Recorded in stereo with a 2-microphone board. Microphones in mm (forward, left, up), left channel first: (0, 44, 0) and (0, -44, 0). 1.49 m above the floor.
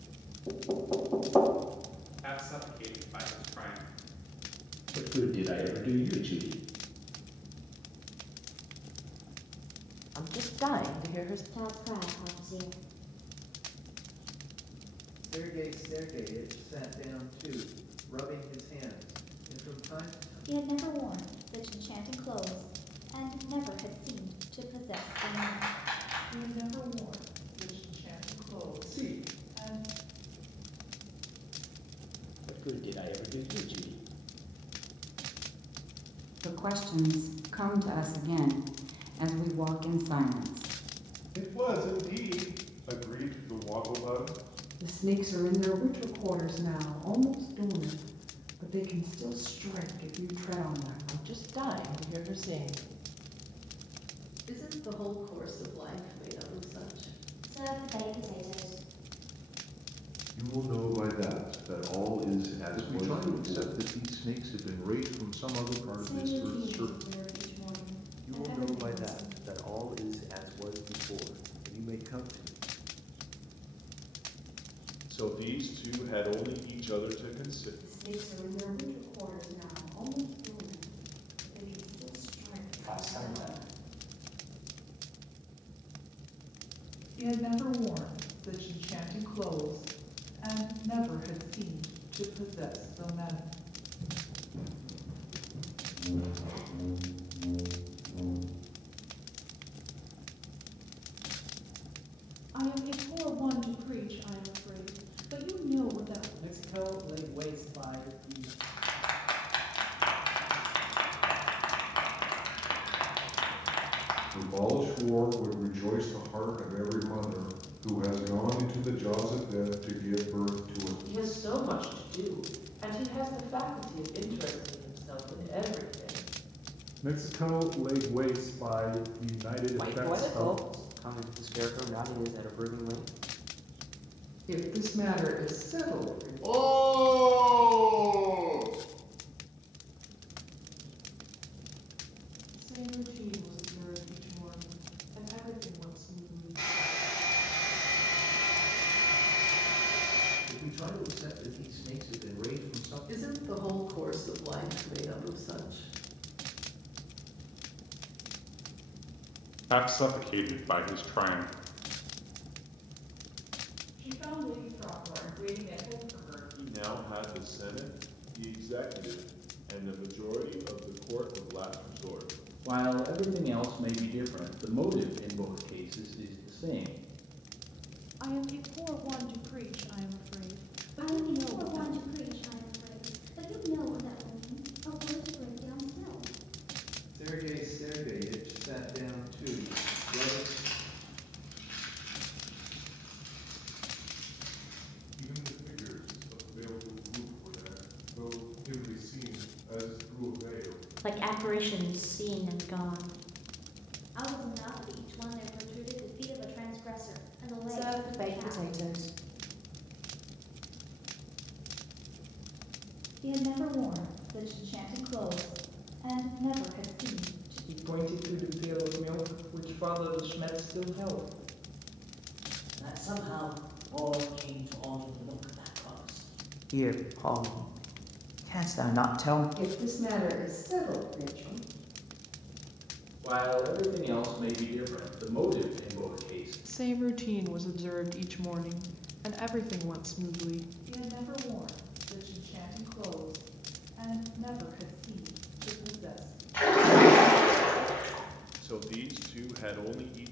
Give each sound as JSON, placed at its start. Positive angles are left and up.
{"t": 0.5, "sound": "knocking", "side_deg": 5, "distance_m": 0.9}
{"t": 2.2, "sound": "a man speaking", "side_deg": 10, "distance_m": 3.0}
{"t": 5.0, "sound": "a man speaking", "side_deg": 10, "distance_m": 1.0}
{"t": 10.2, "sound": "a woman speaking", "side_deg": 30, "distance_m": 0.7}
{"t": 11.5, "sound": "a woman speaking", "side_deg": 65, "distance_m": 0.6}
{"t": 15.3, "sound": "a man speaking", "side_deg": 30, "distance_m": 2.0}
{"t": 20.5, "sound": "a woman speaking", "side_deg": 65, "distance_m": 0.8}
{"t": 24.9, "sound": "a clap", "side_deg": -30, "distance_m": 2.0}
{"t": 26.3, "sound": "a woman speaking", "side_deg": -80, "distance_m": 2.0}
{"t": 28.8, "sound": "a man speaking", "side_deg": -40, "distance_m": 0.7}
{"t": 32.5, "sound": "a man speaking", "side_deg": 70, "distance_m": 0.7}
{"t": 36.4, "sound": "a woman speaking", "side_deg": -60, "distance_m": 0.7}
{"t": 41.4, "sound": "a man speaking", "side_deg": 45, "distance_m": 1.4}
{"t": 44.8, "sound": "a woman speaking", "side_deg": -60, "distance_m": 1.3}
{"t": 51.1, "sound": "a woman speaking", "side_deg": -55, "distance_m": 0.7}
{"t": 54.5, "sound": "a woman speaking", "side_deg": 20, "distance_m": 2.5}
{"t": 57.5, "sound": "a woman speaking", "side_deg": -60, "distance_m": 1.9}
{"t": 60.4, "sound": "a man speaking", "side_deg": -15, "distance_m": 1.0}
{"t": 62.7, "sound": "a man speaking", "side_deg": -45, "distance_m": 0.6}
{"t": 66.0, "sound": "a woman speaking", "side_deg": 85, "distance_m": 1.2}
{"t": 68.3, "sound": "a man speaking", "side_deg": -30, "distance_m": 0.6}
{"t": 75.1, "sound": "a man speaking", "side_deg": 60, "distance_m": 0.7}
{"t": 77.8, "sound": "a woman speaking", "side_deg": -75, "distance_m": 2.0}
{"t": 82.8, "sound": "a man speaking", "side_deg": -40, "distance_m": 1.2}
{"t": 87.2, "sound": "a woman speaking", "side_deg": 25, "distance_m": 1.6}
{"t": 94.0, "sound": "running footsteps", "side_deg": -15, "distance_m": 3.0}
{"t": 95.9, "sound": "a whoosh", "side_deg": 0, "distance_m": 2.5}
{"t": 102.5, "sound": "a woman speaking", "side_deg": -70, "distance_m": 1.3}
{"t": 106.4, "sound": "a man speaking", "side_deg": -75, "distance_m": 1.0}
{"t": 108.6, "sound": "a clap", "side_deg": 60, "distance_m": 0.8}
{"t": 114.3, "sound": "a man speaking", "side_deg": 0, "distance_m": 1.3}
{"t": 121.0, "sound": "a woman speaking", "side_deg": 15, "distance_m": 3.0}
{"t": 127.0, "sound": "a man speaking", "side_deg": -25, "distance_m": 0.6}
{"t": 129.8, "sound": "a man speaking", "side_deg": -55, "distance_m": 0.7}
{"t": 134.5, "sound": "a woman speaking", "side_deg": -35, "distance_m": 1.5}
{"t": 136.4, "sound": "a shout", "side_deg": 0, "distance_m": 1.7}
{"t": 142.6, "sound": "a woman speaking", "side_deg": -65, "distance_m": 1.4}
{"t": 146.6, "sound": "a hair dryer", "side_deg": 45, "distance_m": 1.9}
{"t": 150.5, "sound": "a man speaking", "side_deg": -50, "distance_m": 1.6}
{"t": 153.1, "sound": "a woman speaking", "side_deg": -30, "distance_m": 1.5}
{"t": 159.7, "sound": "a man speaking", "side_deg": 75, "distance_m": 0.6}
{"t": 164.0, "sound": "a woman speaking", "side_deg": -15, "distance_m": 2.5}
{"t": 166.5, "sound": "a man speaking", "side_deg": -55, "distance_m": 0.9}
{"t": 172.7, "sound": "a man speaking", "side_deg": -60, "distance_m": 0.6}
{"t": 178.2, "sound": "a woman speaking", "side_deg": -15, "distance_m": 0.8}
{"t": 181.0, "sound": "a woman speaking", "side_deg": 50, "distance_m": 3.0}
{"t": 187.2, "sound": "a man speaking", "side_deg": -70, "distance_m": 2.0}
{"t": 189.5, "sound": "crumpling", "side_deg": 20, "distance_m": 1.2}
{"t": 195.2, "sound": "a man speaking", "side_deg": 65, "distance_m": 2.5}
{"t": 201.0, "sound": "a woman speaking", "side_deg": 20, "distance_m": 0.8}
{"t": 204.2, "sound": "a woman speaking", "side_deg": 10, "distance_m": 2.0}
{"t": 207.7, "sound": "a woman speaking", "side_deg": -35, "distance_m": 0.9}
{"t": 213.2, "sound": "a woman speaking", "side_deg": -65, "distance_m": 0.8}
{"t": 217.7, "sound": "a woman speaking", "side_deg": -75, "distance_m": 1.1}
{"t": 222.7, "sound": "a man speaking", "side_deg": -65, "distance_m": 2.0}
{"t": 226.7, "sound": "a man speaking", "side_deg": 40, "distance_m": 0.6}
{"t": 229.6, "sound": "a woman speaking", "side_deg": -55, "distance_m": 3.0}
{"t": 233.2, "sound": "a man speaking", "side_deg": -85, "distance_m": 2.0}
{"t": 236.7, "sound": "a woman speaking", "side_deg": 5, "distance_m": 0.6}
{"t": 240.9, "sound": "a woman speaking", "side_deg": -40, "distance_m": 1.2}
{"t": 246.5, "sound": "a splash", "side_deg": 25, "distance_m": 1.7}
{"t": 248.6, "sound": "a man speaking", "side_deg": -15, "distance_m": 0.6}